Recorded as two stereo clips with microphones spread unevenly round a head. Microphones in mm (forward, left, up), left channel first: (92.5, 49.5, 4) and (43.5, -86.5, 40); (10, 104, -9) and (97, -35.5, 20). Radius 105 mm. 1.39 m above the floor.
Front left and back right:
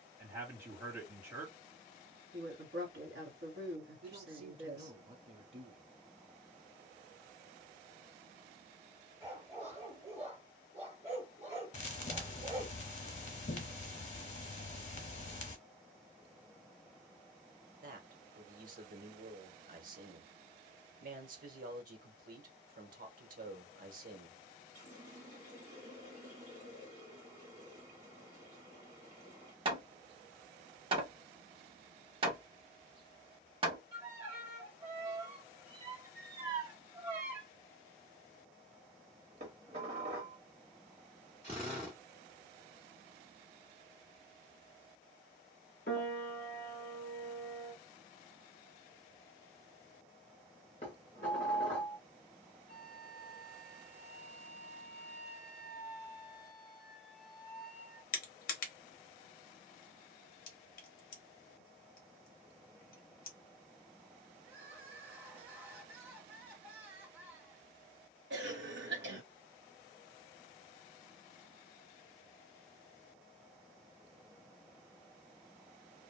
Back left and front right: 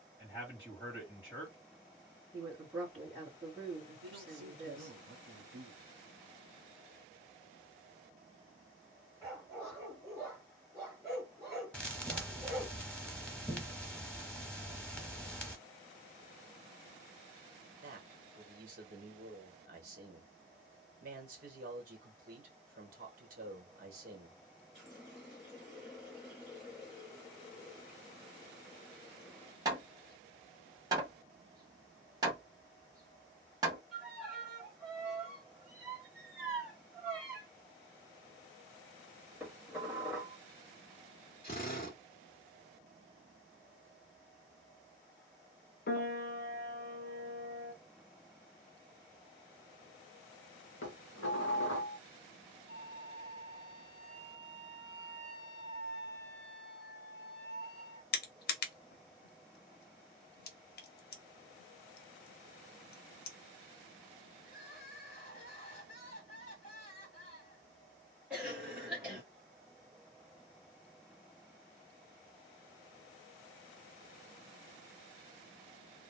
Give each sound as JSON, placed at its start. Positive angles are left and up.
{"t": 0.2, "sound": "a man speaking", "azimuth_deg": -165, "distance_m": 1.5}
{"t": 2.3, "sound": "a woman speaking", "azimuth_deg": -150, "distance_m": 1.3}
{"t": 4.0, "sound": "a man speaking", "azimuth_deg": -70, "distance_m": 0.9}
{"t": 9.2, "sound": "a dog barking", "azimuth_deg": -160, "distance_m": 1.8}
{"t": 11.7, "sound": "a thud", "azimuth_deg": 30, "distance_m": 1.0}
{"t": 17.8, "sound": "a man speaking", "azimuth_deg": -100, "distance_m": 0.9}
{"t": 24.7, "sound": "a running tap", "azimuth_deg": -145, "distance_m": 1.2}
{"t": 29.6, "sound": "hammering", "azimuth_deg": -110, "distance_m": 0.7}
{"t": 33.9, "sound": "a violin", "azimuth_deg": -135, "distance_m": 0.8}
{"t": 39.4, "sound": "dishes clattering", "azimuth_deg": -140, "distance_m": 1.1}
{"t": 41.4, "sound": "a drill", "azimuth_deg": -175, "distance_m": 1.3}
{"t": 45.9, "sound": "a piano", "azimuth_deg": 105, "distance_m": 0.7}
{"t": 50.8, "sound": "dishes clattering", "azimuth_deg": 135, "distance_m": 1.1}
{"t": 52.7, "sound": "a flute", "azimuth_deg": 170, "distance_m": 0.5}
{"t": 58.1, "sound": "crushing", "azimuth_deg": 100, "distance_m": 0.7}
{"t": 64.4, "sound": "crying", "azimuth_deg": 180, "distance_m": 1.1}
{"t": 68.3, "sound": "a cough", "azimuth_deg": -145, "distance_m": 1.1}